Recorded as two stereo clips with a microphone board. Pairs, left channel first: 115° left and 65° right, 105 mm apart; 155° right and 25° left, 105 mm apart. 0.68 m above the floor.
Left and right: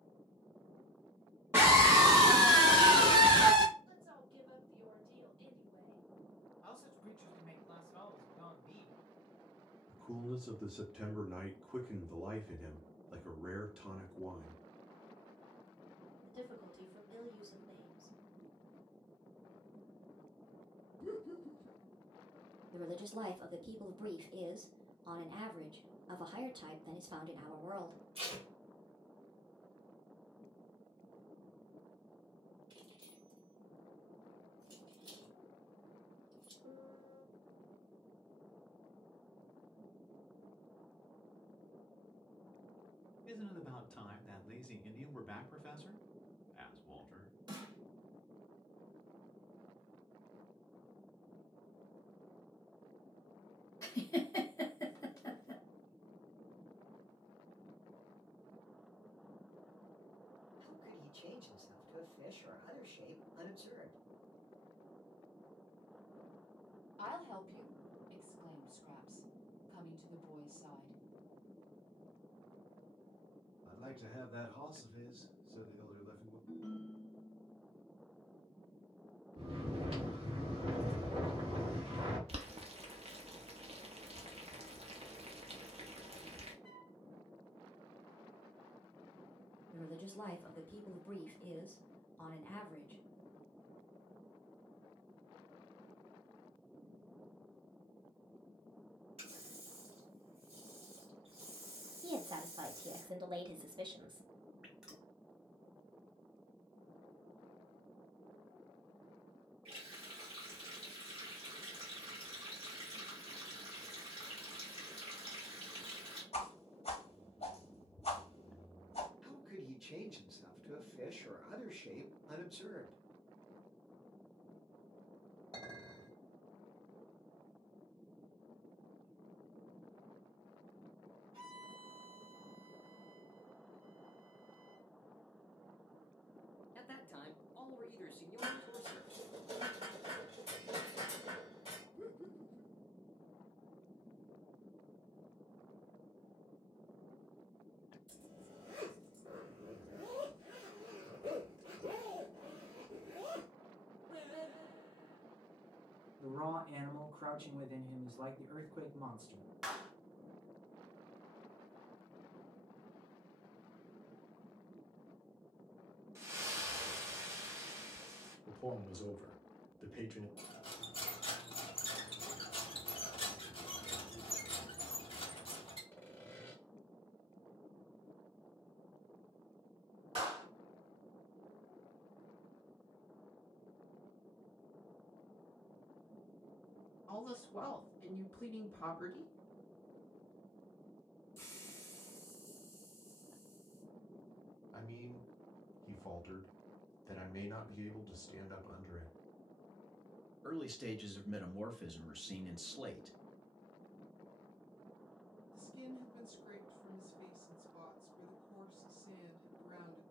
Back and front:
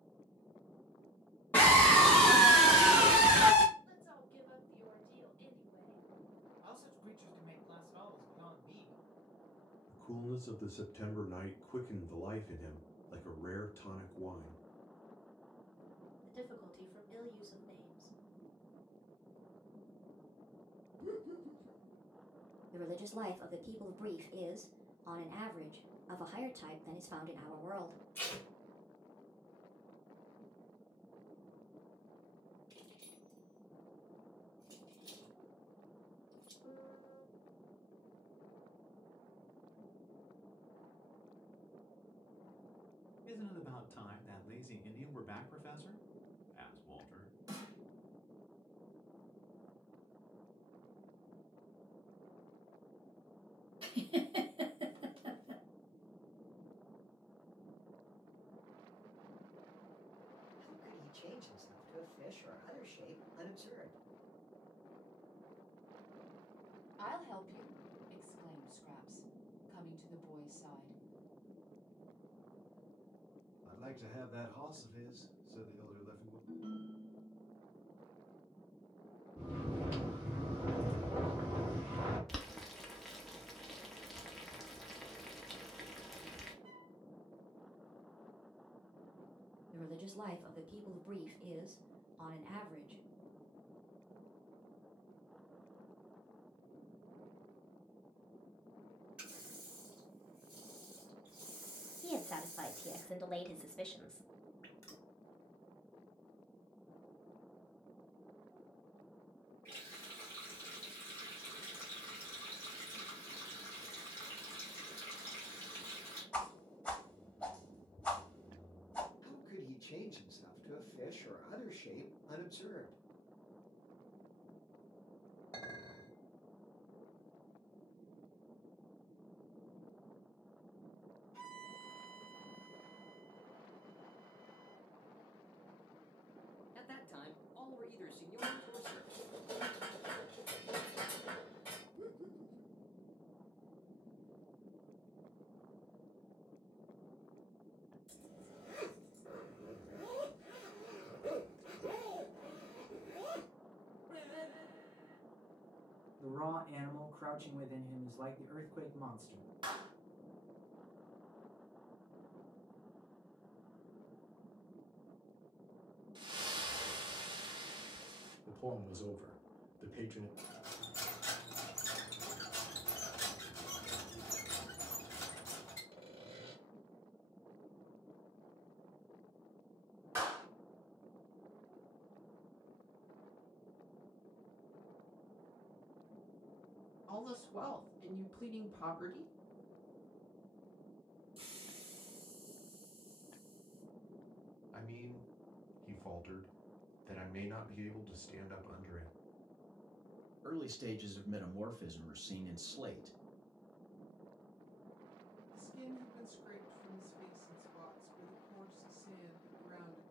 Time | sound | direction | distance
1.5 | a scream | 105° right | 1.1 m
3.9 | a woman speaking | 90° right | 1.4 m
6.6 | a man speaking | 35° left | 1.2 m
9.9 | a man speaking | 140° right | 0.5 m
16.2 | a woman speaking | 90° right | 1.8 m
21.0 | laughter | 50° left | 1.0 m
22.7 | a woman speaking | 35° right | 0.8 m
28.1 | tape being pulled | 90° right | 1.0 m
32.7 | keys jangling | 30° right | 1.3 m
36.6 | a piano | 70° right | 1.7 m
43.2 | a man speaking | 175° left | 0.6 m
47.5 | a snare drum | 30° right | 1.2 m
53.8 | a giggle | 50° left | 0.8 m
60.6 | a man speaking | 60° right | 1.7 m
67.0 | a woman speaking | 85° right | 1.2 m
73.7 | a man speaking | 45° right | 2.0 m
76.5 | a ringtone | 50° left | 0.6 m
79.4 | snoring | 50° right | 1.5 m
82.3 | boiling | 70° right | 0.6 m
86.6 | a flute | 25° left | 1.1 m
89.7 | a woman speaking | 80° left | 0.8 m
99.2 | a running tap | 55° right | 1.5 m
102.0 | a woman speaking | 75° right | 0.7 m
104.6 | dripping | 145° right | 1.0 m
109.7 | a running tap | 90° right | 1.4 m
116.3 | a whoosh | 125° left | 0.6 m
119.2 | a man speaking | 155° right | 0.7 m
125.5 | a clink | 90° right | 1.6 m
131.3 | a violin | 95° right | 1.7 m
136.8 | a man speaking | 155° left | 0.6 m
138.4 | dishes clattering | 85° right | 1.4 m
141.9 | laughter | straight ahead | 0.8 m
148.1 | a zipper | 70° right | 1.6 m
154.1 | singing | 45° right | 1.1 m
156.2 | a man speaking | 40° right | 1.8 m
159.6 | a clap | 15° left | 0.6 m
166.2 | a splash | 10° right | 0.5 m
168.5 | a man speaking | 35° left | 0.7 m
170.4 | cutlery clinking | 140° left | 0.7 m
175.9 | sawing | 40° left | 0.7 m
180.2 | a clap | 45° right | 1.2 m
187.1 | a woman speaking | 150° left | 1.1 m
191.4 | a hiss | 50° left | 0.7 m
194.7 | a man speaking | 130° left | 0.9 m
200.4 | a man speaking | 20° left | 0.6 m
205.5 | a woman speaking | 40° right | 1.7 m